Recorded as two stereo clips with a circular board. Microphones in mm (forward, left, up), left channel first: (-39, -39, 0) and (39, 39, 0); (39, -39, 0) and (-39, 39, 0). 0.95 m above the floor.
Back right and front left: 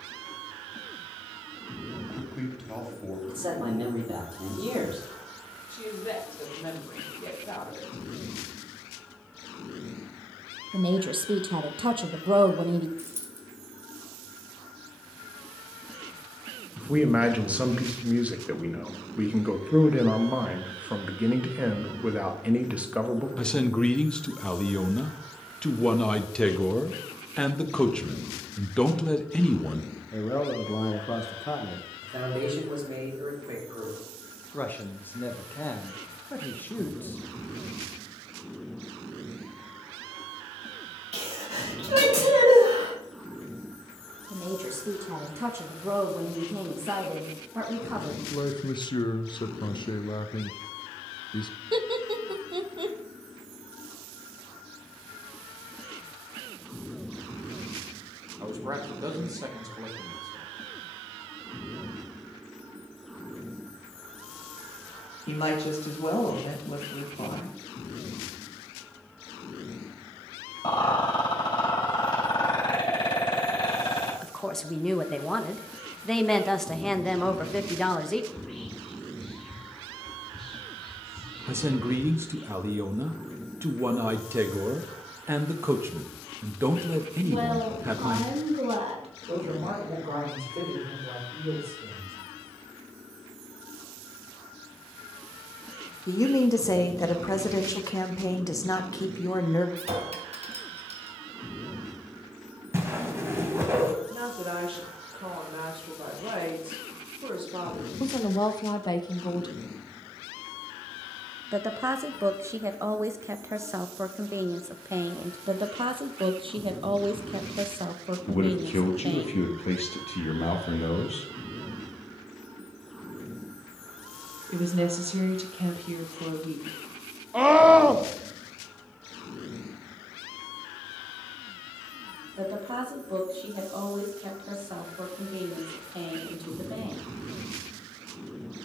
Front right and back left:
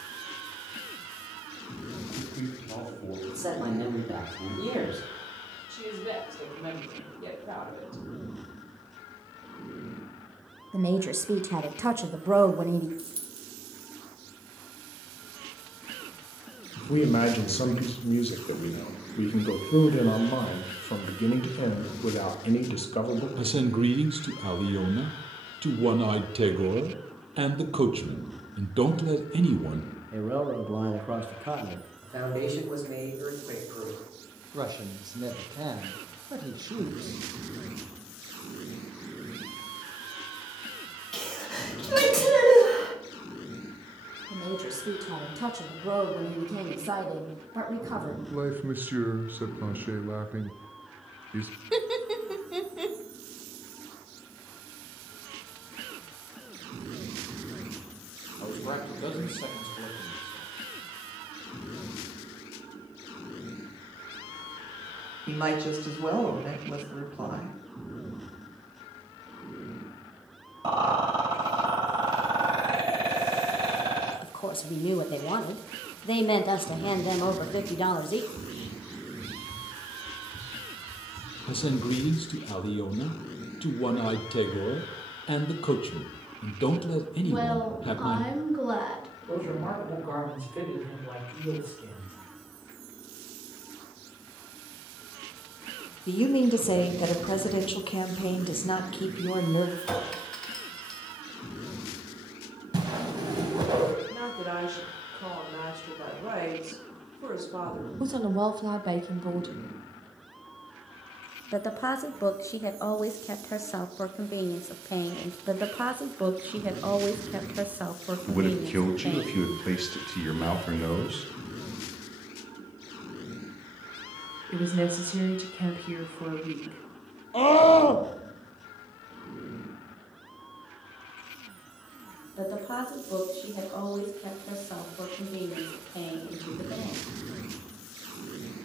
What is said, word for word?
It set my memory back ten years. She is vexed at the memory, yet proud of it. The Major's speech had a touch of the brogue when he... If we imagine some piece of music that we know, we can go through it in our mind from beginning to end without any discoverable... I send greetings to Aliona, to One-Eyed Tagore, and the coachman, and don't let anyone... A railroad line across the continent. The foundation was made earthquake-proof. Russians never can, but he choose. The Major's speech had a touch of the brogue when he became excited, but recovered. Life, monsieur, said Planchet, laughing. He's... I was wrapped a dozen seconds collecting this. You might just as well omit was the reply. Of course, we knew what they wanted. They meant us to hand them over fifty dollars each. I send greetings to Aliona, to One-Eyed Tagore, and the coachman. And don't let anyone well, have my... Well, I'm glad. Those remarkable garments fitted him like eel skins. Do you mean to say that a presidential campaign does not keep your nerve? Not that I should call him master by rights, for his father. Was on a well-fly baking board. The deposit book she had always kept herself for convenience of paying into the deposit book she had always kept herself for convenience. Would have killed you if you had placed it to your mouth or nose? It was necessary to camp here for a week. Oh! The deposit book she had always kept herself for convenience of paying into the bank.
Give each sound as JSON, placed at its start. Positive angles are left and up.
{"t": 1.9, "sound": "a man speaking", "azimuth_deg": -45, "distance_m": 1.6}
{"t": 3.3, "sound": "a man speaking", "azimuth_deg": 80, "distance_m": 2.0}
{"t": 5.7, "sound": "a woman speaking", "azimuth_deg": 165, "distance_m": 2.0}
{"t": 10.7, "sound": "a woman speaking", "azimuth_deg": 70, "distance_m": 0.5}
{"t": 13.0, "sound": "a dropped coin", "azimuth_deg": 110, "distance_m": 1.2}
{"t": 16.8, "sound": "a man speaking", "azimuth_deg": -30, "distance_m": 0.8}
{"t": 23.4, "sound": "a man speaking", "azimuth_deg": 145, "distance_m": 0.6}
{"t": 30.1, "sound": "a man speaking", "azimuth_deg": -170, "distance_m": 0.8}
{"t": 32.0, "sound": "a man speaking", "azimuth_deg": 80, "distance_m": 2.5}
{"t": 34.5, "sound": "a man speaking", "azimuth_deg": 160, "distance_m": 0.6}
{"t": 41.1, "sound": "a sneeze", "azimuth_deg": 40, "distance_m": 4.0}
{"t": 44.3, "sound": "a woman speaking", "azimuth_deg": 100, "distance_m": 1.1}
{"t": 48.3, "sound": "a man speaking", "azimuth_deg": -160, "distance_m": 0.6}
{"t": 51.7, "sound": "laughter", "azimuth_deg": 50, "distance_m": 0.6}
{"t": 58.4, "sound": "a man speaking", "azimuth_deg": -10, "distance_m": 1.2}
{"t": 65.3, "sound": "a woman speaking", "azimuth_deg": -150, "distance_m": 1.8}
{"t": 70.6, "sound": "a rattle", "azimuth_deg": 180, "distance_m": 2.5}
{"t": 74.2, "sound": "a woman speaking", "azimuth_deg": -50, "distance_m": 0.6}
{"t": 78.3, "sound": "whispering", "azimuth_deg": 140, "distance_m": 1.7}
{"t": 81.5, "sound": "a man speaking", "azimuth_deg": -20, "distance_m": 0.7}
{"t": 87.2, "sound": "a woman speaking", "azimuth_deg": 50, "distance_m": 1.6}
{"t": 89.3, "sound": "a man speaking", "azimuth_deg": 60, "distance_m": 4.0}
{"t": 96.1, "sound": "a woman speaking", "azimuth_deg": -75, "distance_m": 0.9}
{"t": 99.8, "sound": "a clink", "azimuth_deg": 40, "distance_m": 0.8}
{"t": 102.7, "sound": "a whoosh", "azimuth_deg": 100, "distance_m": 1.1}
{"t": 104.1, "sound": "a woman speaking", "azimuth_deg": 80, "distance_m": 1.6}
{"t": 108.0, "sound": "a woman speaking", "azimuth_deg": 180, "distance_m": 0.7}
{"t": 111.5, "sound": "a woman speaking", "azimuth_deg": 0, "distance_m": 0.5}
{"t": 115.5, "sound": "a woman speaking", "azimuth_deg": 65, "distance_m": 0.6}
{"t": 118.3, "sound": "a man speaking", "azimuth_deg": -135, "distance_m": 0.8}
{"t": 124.5, "sound": "a woman speaking", "azimuth_deg": 60, "distance_m": 0.7}
{"t": 127.3, "sound": "a scream", "azimuth_deg": -35, "distance_m": 0.6}
{"t": 132.4, "sound": "a woman speaking", "azimuth_deg": 5, "distance_m": 1.8}